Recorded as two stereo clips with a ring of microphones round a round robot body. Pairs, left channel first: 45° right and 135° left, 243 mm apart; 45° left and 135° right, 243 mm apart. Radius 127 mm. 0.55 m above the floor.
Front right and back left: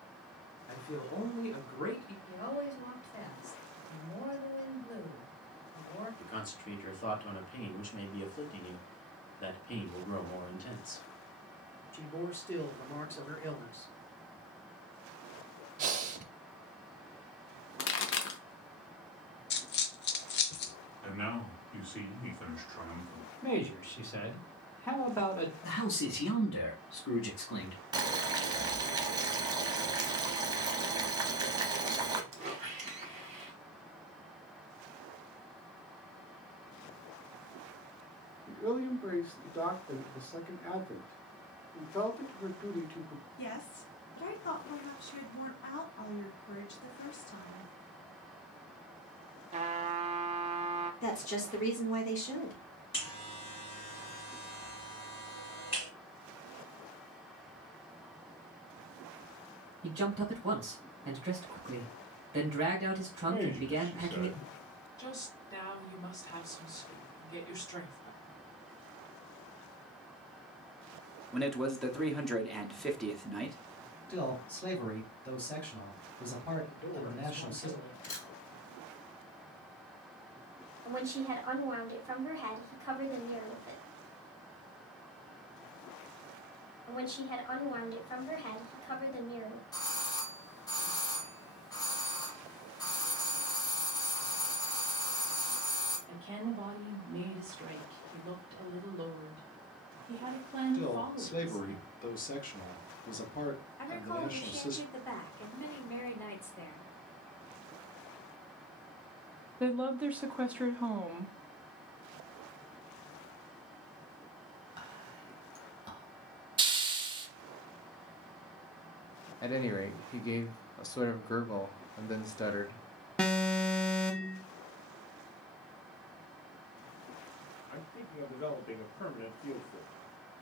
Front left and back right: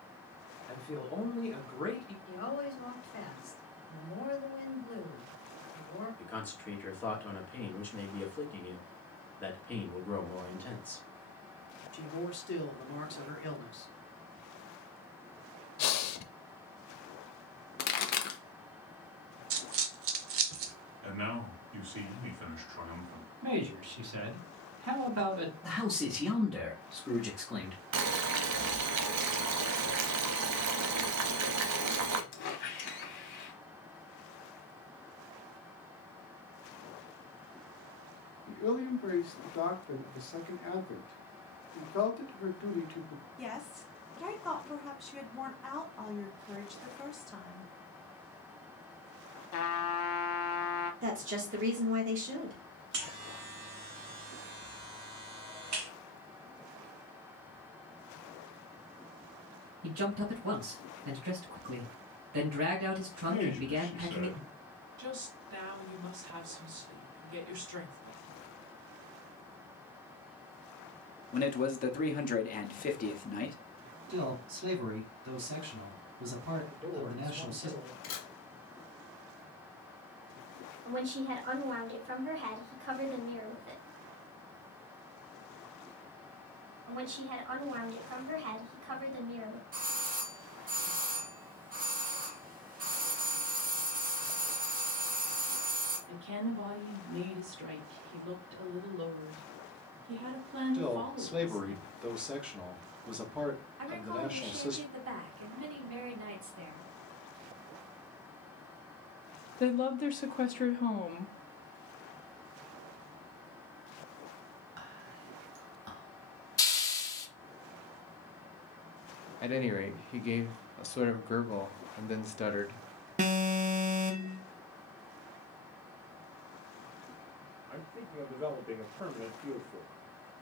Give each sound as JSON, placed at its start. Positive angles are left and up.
{"t": 0.7, "sound": "a man speaking", "azimuth_deg": -10, "distance_m": 1.3}
{"t": 2.2, "sound": "a woman speaking", "azimuth_deg": 5, "distance_m": 2.0}
{"t": 6.2, "sound": "a man speaking", "azimuth_deg": -30, "distance_m": 1.4}
{"t": 11.9, "sound": "a man speaking", "azimuth_deg": 30, "distance_m": 1.4}
{"t": 15.8, "sound": "breathing", "azimuth_deg": 75, "distance_m": 0.5}
{"t": 17.8, "sound": "a pop", "azimuth_deg": -5, "distance_m": 0.8}
{"t": 19.5, "sound": "a dropped coin", "azimuth_deg": -95, "distance_m": 0.6}
{"t": 21.0, "sound": "a man speaking", "azimuth_deg": -130, "distance_m": 1.9}
{"t": 23.4, "sound": "a man speaking", "azimuth_deg": -125, "distance_m": 1.6}
{"t": 25.6, "sound": "a man speaking", "azimuth_deg": -40, "distance_m": 1.1}
{"t": 27.9, "sound": "boiling", "azimuth_deg": -150, "distance_m": 0.6}
{"t": 32.3, "sound": "a squeak", "azimuth_deg": 75, "distance_m": 1.3}
{"t": 38.5, "sound": "a man speaking", "azimuth_deg": 40, "distance_m": 1.5}
{"t": 43.4, "sound": "a woman speaking", "azimuth_deg": -45, "distance_m": 1.3}
{"t": 49.5, "sound": "a trumpet", "azimuth_deg": 75, "distance_m": 0.6}
{"t": 51.0, "sound": "a woman speaking", "azimuth_deg": -100, "distance_m": 1.7}
{"t": 52.9, "sound": "a buzzer", "azimuth_deg": -115, "distance_m": 1.9}
{"t": 59.8, "sound": "a man speaking", "azimuth_deg": -155, "distance_m": 1.8}
{"t": 63.3, "sound": "a man speaking", "azimuth_deg": 35, "distance_m": 1.3}
{"t": 65.0, "sound": "a woman speaking", "azimuth_deg": -120, "distance_m": 2.5}
{"t": 71.3, "sound": "a man speaking", "azimuth_deg": 40, "distance_m": 0.9}
{"t": 74.1, "sound": "a man speaking", "azimuth_deg": -130, "distance_m": 2.5}
{"t": 76.7, "sound": "a man speaking", "azimuth_deg": -70, "distance_m": 1.6}
{"t": 78.0, "sound": "a camera shutter", "azimuth_deg": 10, "distance_m": 1.6}
{"t": 80.8, "sound": "a woman speaking", "azimuth_deg": -150, "distance_m": 1.8}
{"t": 86.9, "sound": "a woman speaking", "azimuth_deg": -120, "distance_m": 2.5}
{"t": 89.7, "sound": "a doorbell", "azimuth_deg": -110, "distance_m": 1.2}
{"t": 96.1, "sound": "a woman speaking", "azimuth_deg": -160, "distance_m": 1.3}
{"t": 100.7, "sound": "a man speaking", "azimuth_deg": -50, "distance_m": 1.1}
{"t": 103.8, "sound": "a woman speaking", "azimuth_deg": -125, "distance_m": 1.5}
{"t": 109.6, "sound": "a woman speaking", "azimuth_deg": 55, "distance_m": 0.7}
{"t": 114.8, "sound": "whispering", "azimuth_deg": -155, "distance_m": 2.5}
{"t": 116.6, "sound": "a hiss", "azimuth_deg": 95, "distance_m": 0.8}
{"t": 119.4, "sound": "a man speaking", "azimuth_deg": 15, "distance_m": 0.6}
{"t": 123.2, "sound": "an alarm", "azimuth_deg": -125, "distance_m": 0.5}
{"t": 127.7, "sound": "a man speaking", "azimuth_deg": -60, "distance_m": 0.9}